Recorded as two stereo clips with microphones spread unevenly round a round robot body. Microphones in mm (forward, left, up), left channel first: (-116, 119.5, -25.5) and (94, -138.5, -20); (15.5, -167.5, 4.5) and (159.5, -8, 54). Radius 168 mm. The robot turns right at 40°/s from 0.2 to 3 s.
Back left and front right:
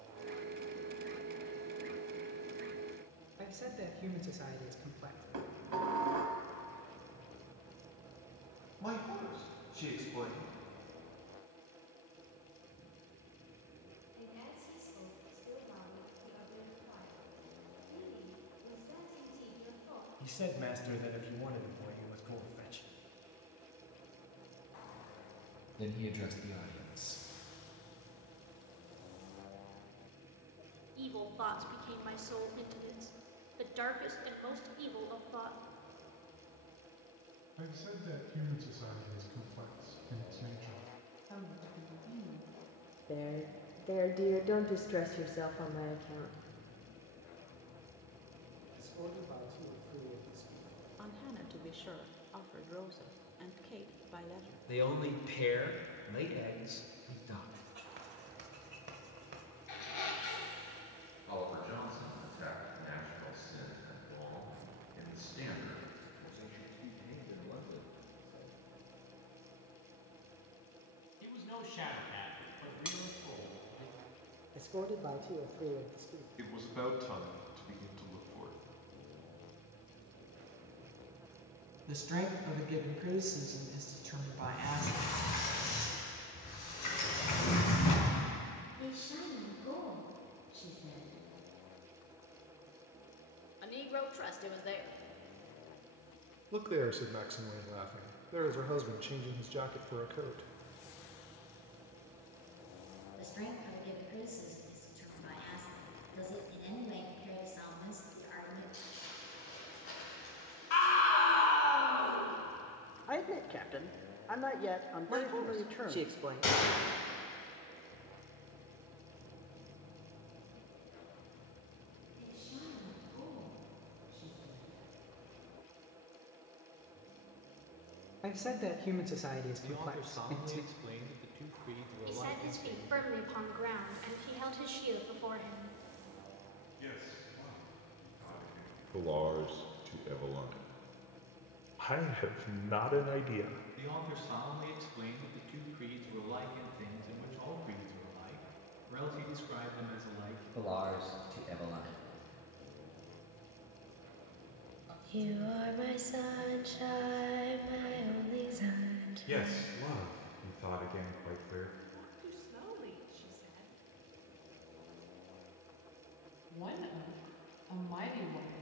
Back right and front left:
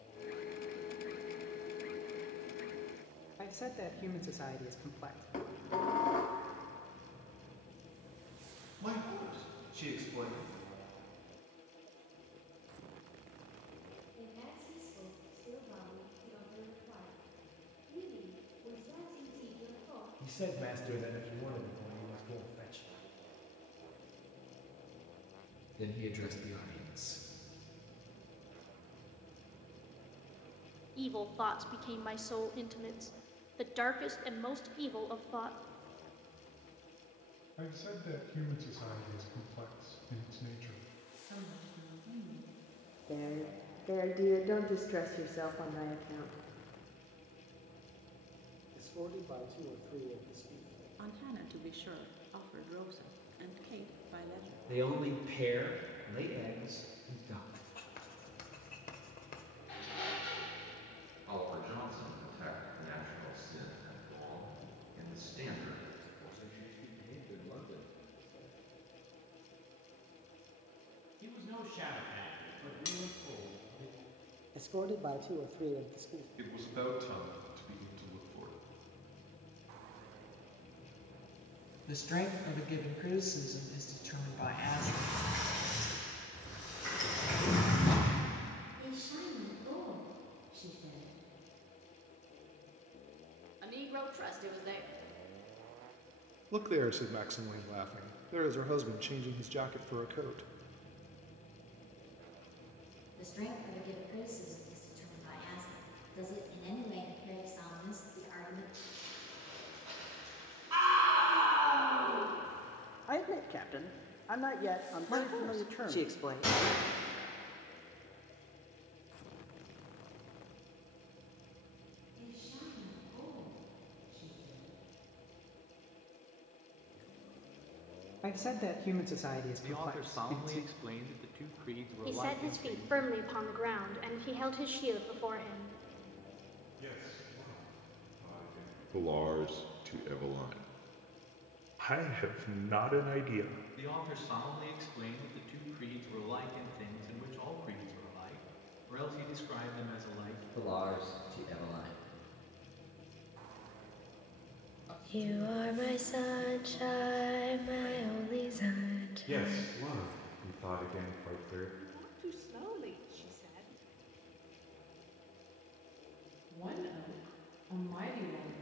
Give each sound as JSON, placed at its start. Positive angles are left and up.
{"t": 3.4, "sound": "a man speaking", "azimuth_deg": -80, "distance_m": 1.5}
{"t": 5.3, "sound": "dishes clattering", "azimuth_deg": -85, "distance_m": 2.0}
{"t": 8.8, "sound": "a man speaking", "azimuth_deg": 50, "distance_m": 3.0}
{"t": 14.2, "sound": "a woman speaking", "azimuth_deg": 150, "distance_m": 2.0}
{"t": 20.2, "sound": "a man speaking", "azimuth_deg": 165, "distance_m": 1.9}
{"t": 25.8, "sound": "a man speaking", "azimuth_deg": -155, "distance_m": 2.5}
{"t": 31.0, "sound": "a woman speaking", "azimuth_deg": -60, "distance_m": 1.1}
{"t": 37.6, "sound": "a man speaking", "azimuth_deg": -95, "distance_m": 3.0}
{"t": 41.3, "sound": "a woman speaking", "azimuth_deg": 55, "distance_m": 3.0}
{"t": 43.1, "sound": "a woman speaking", "azimuth_deg": -170, "distance_m": 0.9}
{"t": 48.8, "sound": "a man speaking", "azimuth_deg": -15, "distance_m": 1.9}
{"t": 51.0, "sound": "a woman speaking", "azimuth_deg": 40, "distance_m": 0.8}
{"t": 54.7, "sound": "a man speaking", "azimuth_deg": 110, "distance_m": 1.7}
{"t": 57.5, "sound": "writing", "azimuth_deg": -105, "distance_m": 1.6}
{"t": 59.7, "sound": "a squeak", "azimuth_deg": 165, "distance_m": 3.0}
{"t": 61.3, "sound": "a man speaking", "azimuth_deg": 70, "distance_m": 5.5}
{"t": 66.0, "sound": "a man speaking", "azimuth_deg": 165, "distance_m": 6.0}
{"t": 71.2, "sound": "a man speaking", "azimuth_deg": 125, "distance_m": 3.0}
{"t": 72.8, "sound": "cutlery clinking", "azimuth_deg": -135, "distance_m": 2.0}
{"t": 74.5, "sound": "a man speaking", "azimuth_deg": -10, "distance_m": 0.8}
{"t": 76.4, "sound": "a man speaking", "azimuth_deg": 40, "distance_m": 3.0}
{"t": 81.9, "sound": "a woman speaking", "azimuth_deg": -95, "distance_m": 3.5}
{"t": 84.4, "sound": "a sliding door", "azimuth_deg": 150, "distance_m": 5.0}
{"t": 88.8, "sound": "a woman speaking", "azimuth_deg": 70, "distance_m": 6.0}
{"t": 93.6, "sound": "a woman speaking", "azimuth_deg": 90, "distance_m": 1.0}
{"t": 96.5, "sound": "a man speaking", "azimuth_deg": 0, "distance_m": 0.8}
{"t": 103.2, "sound": "a woman speaking", "azimuth_deg": -175, "distance_m": 5.5}
{"t": 108.7, "sound": "crumpling", "azimuth_deg": 100, "distance_m": 6.0}
{"t": 110.7, "sound": "a scream", "azimuth_deg": 125, "distance_m": 4.5}
{"t": 113.1, "sound": "a man speaking", "azimuth_deg": -150, "distance_m": 0.7}
{"t": 115.1, "sound": "a man speaking", "azimuth_deg": -115, "distance_m": 0.8}
{"t": 116.4, "sound": "a gunshot", "azimuth_deg": 155, "distance_m": 3.0}
{"t": 122.2, "sound": "a woman speaking", "azimuth_deg": 65, "distance_m": 4.0}
{"t": 128.2, "sound": "a man speaking", "azimuth_deg": -145, "distance_m": 0.9}
{"t": 129.6, "sound": "a man speaking", "azimuth_deg": -60, "distance_m": 1.1}
{"t": 132.1, "sound": "a woman speaking", "azimuth_deg": -45, "distance_m": 1.3}
{"t": 136.8, "sound": "a man speaking", "azimuth_deg": 105, "distance_m": 6.5}
{"t": 138.9, "sound": "a man speaking", "azimuth_deg": 10, "distance_m": 0.9}
{"t": 141.8, "sound": "a man speaking", "azimuth_deg": 75, "distance_m": 0.9}
{"t": 143.8, "sound": "a man speaking", "azimuth_deg": -115, "distance_m": 3.0}
{"t": 150.6, "sound": "a man speaking", "azimuth_deg": -140, "distance_m": 2.0}
{"t": 154.9, "sound": "singing", "azimuth_deg": -50, "distance_m": 1.1}
{"t": 159.3, "sound": "a man speaking", "azimuth_deg": 155, "distance_m": 1.2}
{"t": 161.8, "sound": "a woman speaking", "azimuth_deg": -10, "distance_m": 1.4}
{"t": 166.5, "sound": "a woman speaking", "azimuth_deg": 135, "distance_m": 3.0}